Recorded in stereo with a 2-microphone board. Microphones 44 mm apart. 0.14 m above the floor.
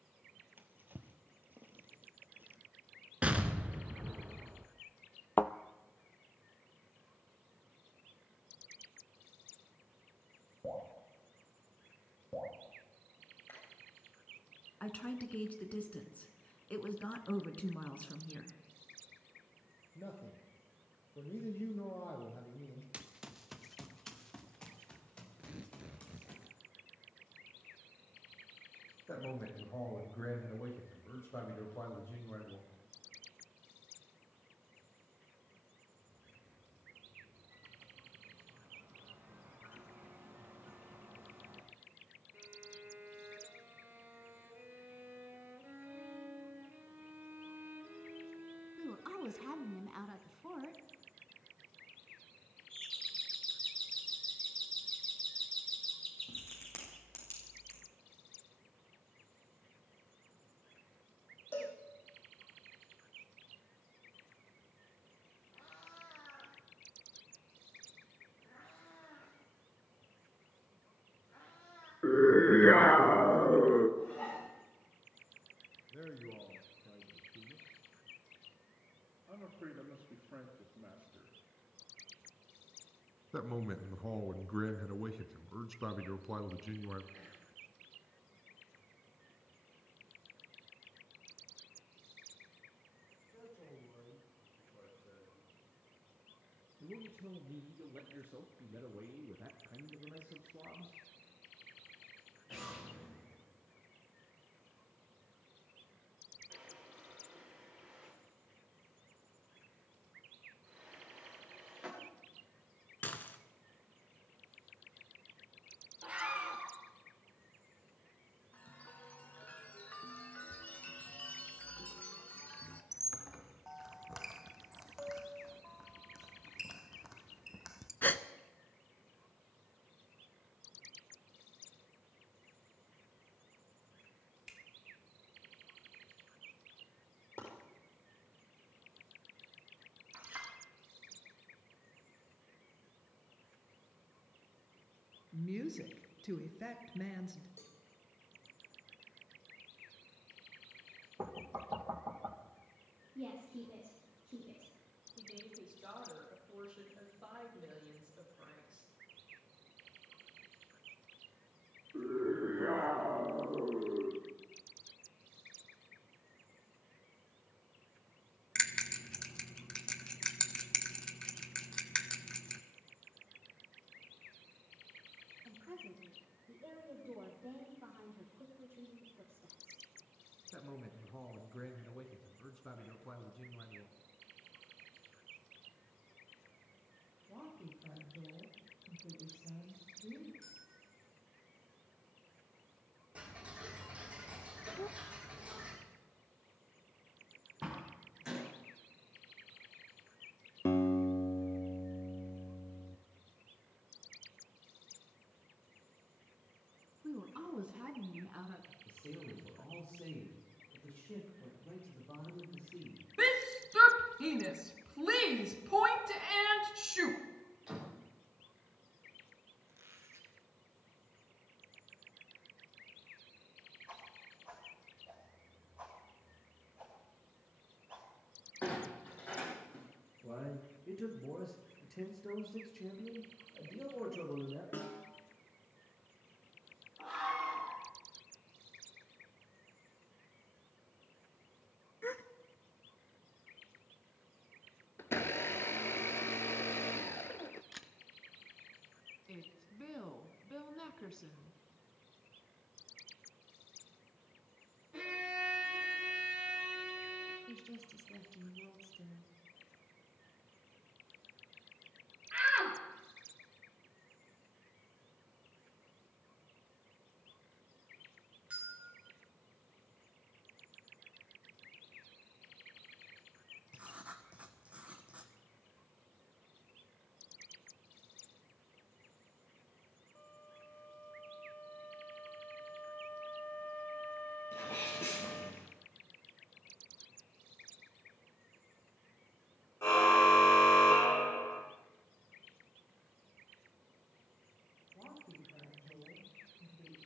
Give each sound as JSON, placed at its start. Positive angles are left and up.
{"t": 0.6, "sound": "a drawer", "side_deg": -50, "distance_m": 1.0}
{"t": 3.2, "sound": "an explosion", "side_deg": -30, "distance_m": 1.1}
{"t": 5.4, "sound": "a thud", "side_deg": 40, "distance_m": 0.6}
{"t": 10.6, "sound": "dripping", "side_deg": 25, "distance_m": 6.0}
{"t": 13.5, "sound": "a clap", "side_deg": 65, "distance_m": 9.5}
{"t": 14.8, "sound": "a woman speaking", "side_deg": 35, "distance_m": 1.6}
{"t": 19.9, "sound": "a man speaking", "side_deg": 65, "distance_m": 3.0}
{"t": 22.9, "sound": "running footsteps", "side_deg": -25, "distance_m": 1.4}
{"t": 25.4, "sound": "tearing paper", "side_deg": -25, "distance_m": 1.1}
{"t": 29.1, "sound": "a man speaking", "side_deg": 70, "distance_m": 5.5}
{"t": 36.1, "sound": "a microwave", "side_deg": -60, "distance_m": 3.5}
{"t": 42.3, "sound": "a violin", "side_deg": -45, "distance_m": 1.6}
{"t": 48.8, "sound": "a woman speaking", "side_deg": -10, "distance_m": 1.1}
{"t": 52.7, "sound": "a doorbell", "side_deg": 20, "distance_m": 2.0}
{"t": 56.3, "sound": "a crack", "side_deg": 85, "distance_m": 7.5}
{"t": 61.5, "sound": "a cowbell", "side_deg": 60, "distance_m": 5.0}
{"t": 65.5, "sound": "a cat meowing", "side_deg": 70, "distance_m": 4.5}
{"t": 72.0, "sound": "a scream", "side_deg": 40, "distance_m": 1.4}
{"t": 74.0, "sound": "dishes clattering", "side_deg": 40, "distance_m": 9.0}
{"t": 75.9, "sound": "a man speaking", "side_deg": 25, "distance_m": 2.0}
{"t": 79.3, "sound": "a man speaking", "side_deg": -35, "distance_m": 2.5}
{"t": 83.3, "sound": "a man speaking", "side_deg": -5, "distance_m": 1.0}
{"t": 87.1, "sound": "whispering", "side_deg": 20, "distance_m": 5.0}
{"t": 93.3, "sound": "a man speaking", "side_deg": 70, "distance_m": 7.0}
{"t": 96.8, "sound": "a man speaking", "side_deg": -50, "distance_m": 1.5}
{"t": 102.5, "sound": "an explosion", "side_deg": 10, "distance_m": 8.0}
{"t": 106.5, "sound": "a drawer", "side_deg": -10, "distance_m": 7.0}
{"t": 113.0, "sound": "dishes clattering", "side_deg": 45, "distance_m": 1.0}
{"t": 116.0, "sound": "a scream", "side_deg": -30, "distance_m": 2.5}
{"t": 118.5, "sound": "a chime", "side_deg": 35, "distance_m": 1.0}
{"t": 122.9, "sound": "a squeak", "side_deg": -10, "distance_m": 0.7}
{"t": 128.0, "sound": "a gasp", "side_deg": 45, "distance_m": 0.6}
{"t": 134.5, "sound": "a finger snap", "side_deg": -10, "distance_m": 1.9}
{"t": 137.4, "sound": "chopping", "side_deg": 55, "distance_m": 5.5}
{"t": 140.1, "sound": "a clink", "side_deg": -45, "distance_m": 6.0}
{"t": 145.3, "sound": "a woman speaking", "side_deg": -5, "distance_m": 1.7}
{"t": 147.6, "sound": "a cowbell", "side_deg": 60, "distance_m": 2.5}
{"t": 151.2, "sound": "knocking", "side_deg": -75, "distance_m": 3.0}
{"t": 153.2, "sound": "a woman speaking", "side_deg": -25, "distance_m": 4.0}
{"t": 155.2, "sound": "a woman speaking", "side_deg": -20, "distance_m": 6.0}
{"t": 161.9, "sound": "a scream", "side_deg": -65, "distance_m": 3.5}
{"t": 168.6, "sound": "a bell", "side_deg": 20, "distance_m": 1.1}
{"t": 175.4, "sound": "a woman speaking", "side_deg": -60, "distance_m": 5.5}
{"t": 180.5, "sound": "a man speaking", "side_deg": 20, "distance_m": 1.6}
{"t": 187.3, "sound": "a woman speaking", "side_deg": -10, "distance_m": 4.5}
{"t": 190.4, "sound": "a bell", "side_deg": 10, "distance_m": 4.0}
{"t": 193.2, "sound": "ticking", "side_deg": -25, "distance_m": 8.5}
{"t": 194.8, "sound": "a gasp", "side_deg": 75, "distance_m": 0.8}
{"t": 197.6, "sound": "a door slam", "side_deg": -10, "distance_m": 8.5}
{"t": 200.7, "sound": "a guitar", "side_deg": 75, "distance_m": 0.9}
{"t": 207.0, "sound": "a woman speaking", "side_deg": -30, "distance_m": 1.6}
{"t": 208.8, "sound": "a man speaking", "side_deg": 30, "distance_m": 6.0}
{"t": 213.2, "sound": "a shout", "side_deg": -10, "distance_m": 1.8}
{"t": 217.7, "sound": "a door slam", "side_deg": -10, "distance_m": 8.0}
{"t": 219.7, "sound": "a squeak", "side_deg": -85, "distance_m": 2.5}
{"t": 223.9, "sound": "a whoosh", "side_deg": -30, "distance_m": 8.5}
{"t": 228.6, "sound": "a clunk", "side_deg": 40, "distance_m": 7.5}
{"t": 230.2, "sound": "a man speaking", "side_deg": 5, "distance_m": 2.5}
{"t": 234.7, "sound": "a snare drum", "side_deg": 50, "distance_m": 5.5}
{"t": 237.0, "sound": "a scream", "side_deg": 5, "distance_m": 5.5}
{"t": 242.0, "sound": "a gasp", "side_deg": 50, "distance_m": 0.6}
{"t": 245.0, "sound": "a blender", "side_deg": 65, "distance_m": 0.6}
{"t": 247.7, "sound": "a camera shutter", "side_deg": 0, "distance_m": 0.7}
{"t": 249.3, "sound": "a woman speaking", "side_deg": 15, "distance_m": 1.3}
{"t": 254.9, "sound": "a violin", "side_deg": -20, "distance_m": 9.0}
{"t": 257.5, "sound": "a woman speaking", "side_deg": 10, "distance_m": 1.7}
{"t": 262.3, "sound": "a shout", "side_deg": -35, "distance_m": 2.5}
{"t": 268.5, "sound": "a bell", "side_deg": -25, "distance_m": 6.5}
{"t": 273.7, "sound": "writing", "side_deg": -30, "distance_m": 1.5}
{"t": 280.1, "sound": "a flute", "side_deg": 40, "distance_m": 0.8}
{"t": 284.5, "sound": "a sneeze", "side_deg": 65, "distance_m": 3.0}
{"t": 289.8, "sound": "a car horn", "side_deg": 70, "distance_m": 4.0}
{"t": 294.9, "sound": "a woman speaking", "side_deg": 80, "distance_m": 8.5}